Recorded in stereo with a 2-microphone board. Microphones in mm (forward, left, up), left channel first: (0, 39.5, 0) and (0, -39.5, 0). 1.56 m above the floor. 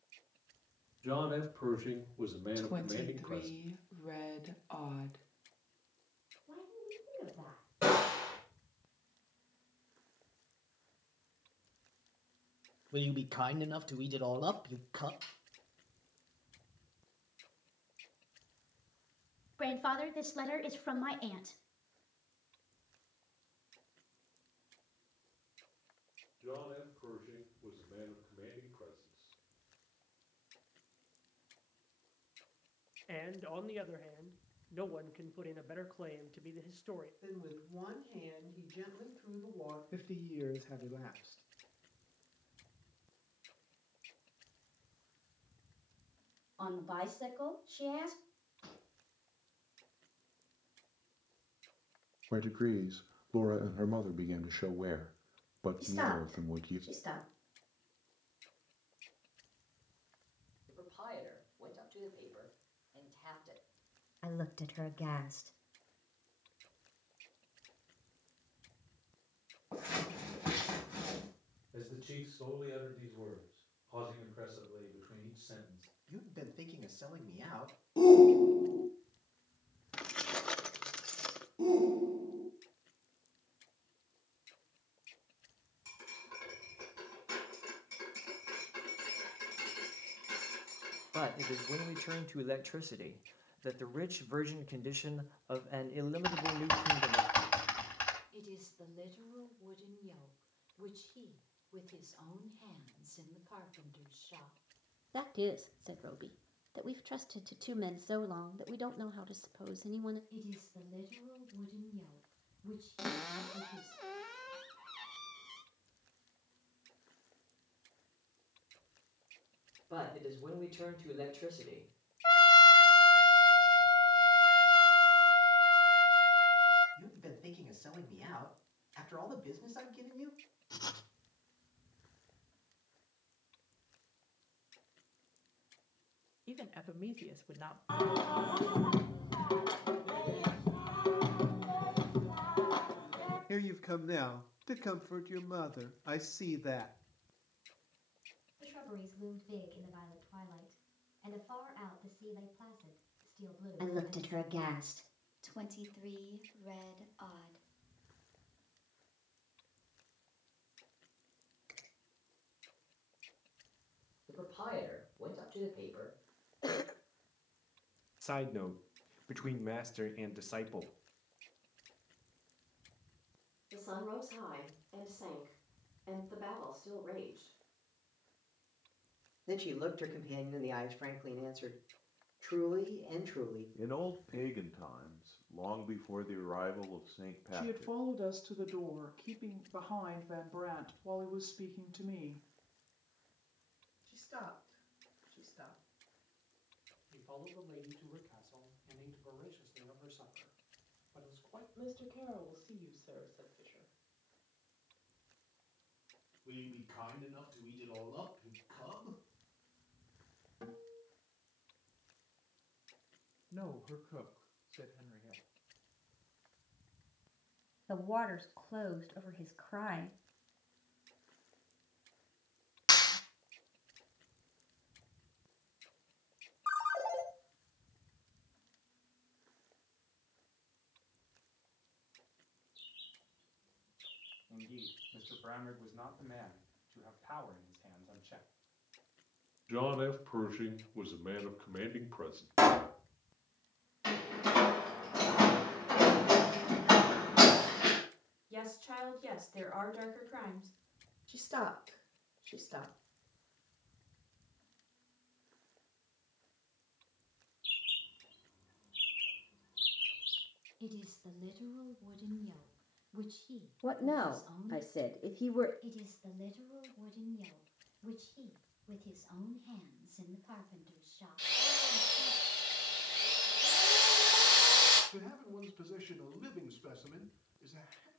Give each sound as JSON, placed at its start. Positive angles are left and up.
{"t": 1.0, "sound": "a man speaking", "side_deg": -45, "distance_m": 3.0}
{"t": 2.5, "sound": "a woman speaking", "side_deg": 20, "distance_m": 1.7}
{"t": 6.5, "sound": "a woman speaking", "side_deg": -65, "distance_m": 6.0}
{"t": 7.8, "sound": "a gunshot", "side_deg": -30, "distance_m": 6.5}
{"t": 12.9, "sound": "a man speaking", "side_deg": -80, "distance_m": 0.8}
{"t": 15.2, "sound": "a snare drum", "side_deg": -45, "distance_m": 9.0}
{"t": 19.6, "sound": "a woman speaking", "side_deg": 10, "distance_m": 1.4}
{"t": 26.4, "sound": "a man speaking", "side_deg": -30, "distance_m": 3.5}
{"t": 33.1, "sound": "a man speaking", "side_deg": 0, "distance_m": 1.1}
{"t": 37.2, "sound": "a woman speaking", "side_deg": -65, "distance_m": 5.5}
{"t": 39.9, "sound": "a man speaking", "side_deg": 25, "distance_m": 1.6}
{"t": 46.6, "sound": "a woman speaking", "side_deg": -55, "distance_m": 7.0}
{"t": 48.6, "sound": "a pop", "side_deg": -60, "distance_m": 6.0}
{"t": 52.3, "sound": "a man speaking", "side_deg": -65, "distance_m": 0.8}
{"t": 55.8, "sound": "a woman speaking", "side_deg": -55, "distance_m": 7.5}
{"t": 60.7, "sound": "a man speaking", "side_deg": -55, "distance_m": 4.5}
{"t": 64.2, "sound": "a woman speaking", "side_deg": 25, "distance_m": 0.7}
{"t": 69.7, "sound": "scissors", "side_deg": -30, "distance_m": 7.0}
{"t": 71.7, "sound": "a man speaking", "side_deg": -65, "distance_m": 5.0}
{"t": 76.1, "sound": "a man speaking", "side_deg": -70, "distance_m": 3.0}
{"t": 78.0, "sound": "a shout", "side_deg": 70, "distance_m": 1.1}
{"t": 79.9, "sound": "keys jangling", "side_deg": 10, "distance_m": 0.5}
{"t": 81.6, "sound": "a shout", "side_deg": -70, "distance_m": 1.2}
{"t": 85.8, "sound": "cutlery clinking", "side_deg": -40, "distance_m": 8.0}
{"t": 91.1, "sound": "a man speaking", "side_deg": -35, "distance_m": 0.9}
{"t": 96.2, "sound": "typing on a keyboard", "side_deg": 20, "distance_m": 2.0}
{"t": 98.3, "sound": "a woman speaking", "side_deg": -50, "distance_m": 4.5}
{"t": 105.1, "sound": "a woman speaking", "side_deg": -75, "distance_m": 0.7}
{"t": 110.3, "sound": "a woman speaking", "side_deg": -45, "distance_m": 5.5}
{"t": 113.0, "sound": "a cupboard door", "side_deg": 5, "distance_m": 0.8}
{"t": 119.9, "sound": "a man speaking", "side_deg": -55, "distance_m": 4.0}
{"t": 122.2, "sound": "a trumpet", "side_deg": 65, "distance_m": 1.5}
{"t": 127.0, "sound": "a man speaking", "side_deg": -20, "distance_m": 5.5}
{"t": 130.7, "sound": "writing", "side_deg": 55, "distance_m": 0.6}
{"t": 136.5, "sound": "a woman speaking", "side_deg": -20, "distance_m": 1.0}
{"t": 137.9, "sound": "singing", "side_deg": 75, "distance_m": 1.2}
{"t": 143.5, "sound": "a man speaking", "side_deg": 40, "distance_m": 0.9}
{"t": 148.6, "sound": "a woman speaking", "side_deg": -60, "distance_m": 7.0}
{"t": 153.8, "sound": "a woman speaking", "side_deg": -85, "distance_m": 2.0}
{"t": 155.4, "sound": "a woman speaking", "side_deg": -5, "distance_m": 2.5}
{"t": 161.7, "sound": "a finger snap", "side_deg": -20, "distance_m": 1.7}
{"t": 164.3, "sound": "a man speaking", "side_deg": -40, "distance_m": 5.5}
{"t": 166.6, "sound": "a cough", "side_deg": 60, "distance_m": 0.6}
{"t": 168.2, "sound": "a man speaking", "side_deg": 5, "distance_m": 1.3}
{"t": 173.7, "sound": "a woman speaking", "side_deg": -35, "distance_m": 5.0}
{"t": 179.5, "sound": "a man speaking", "side_deg": -55, "distance_m": 4.0}
{"t": 183.8, "sound": "a man speaking", "side_deg": 30, "distance_m": 0.8}
{"t": 187.5, "sound": "a woman speaking", "side_deg": -80, "distance_m": 2.5}
{"t": 194.1, "sound": "a woman speaking", "side_deg": -60, "distance_m": 7.5}
{"t": 197.1, "sound": "a man speaking", "side_deg": -35, "distance_m": 7.0}
{"t": 201.8, "sound": "a woman speaking", "side_deg": -55, "distance_m": 6.5}
{"t": 206.4, "sound": "a man speaking", "side_deg": -50, "distance_m": 5.0}
{"t": 210.6, "sound": "a guitar", "side_deg": -60, "distance_m": 2.5}
{"t": 213.5, "sound": "a woman speaking", "side_deg": -20, "distance_m": 1.2}
{"t": 217.9, "sound": "a woman speaking", "side_deg": 10, "distance_m": 0.9}
{"t": 222.9, "sound": "a clap", "side_deg": 60, "distance_m": 0.6}
{"t": 226.7, "sound": "a ringtone", "side_deg": -35, "distance_m": 1.4}
{"t": 232.8, "sound": "a bird", "side_deg": -60, "distance_m": 8.5}
{"t": 234.5, "sound": "a man speaking", "side_deg": -55, "distance_m": 8.5}
{"t": 239.7, "sound": "a man speaking", "side_deg": -20, "distance_m": 2.0}
{"t": 242.6, "sound": "a pop", "side_deg": -40, "distance_m": 1.0}
{"t": 244.0, "sound": "a door slam", "side_deg": -55, "distance_m": 8.5}
{"t": 248.5, "sound": "a woman speaking", "side_deg": -25, "distance_m": 6.0}
{"t": 251.3, "sound": "a woman speaking", "side_deg": -85, "distance_m": 2.0}
{"t": 257.6, "sound": "a bird", "side_deg": 20, "distance_m": 2.0}
{"t": 260.8, "sound": "a woman speaking", "side_deg": -80, "distance_m": 1.3}
{"t": 263.8, "sound": "a woman speaking", "side_deg": 50, "distance_m": 0.8}
{"t": 265.8, "sound": "a woman speaking", "side_deg": -35, "distance_m": 8.0}
{"t": 271.4, "sound": "a drill", "side_deg": -55, "distance_m": 7.5}
{"t": 275.1, "sound": "a man speaking", "side_deg": -15, "distance_m": 4.5}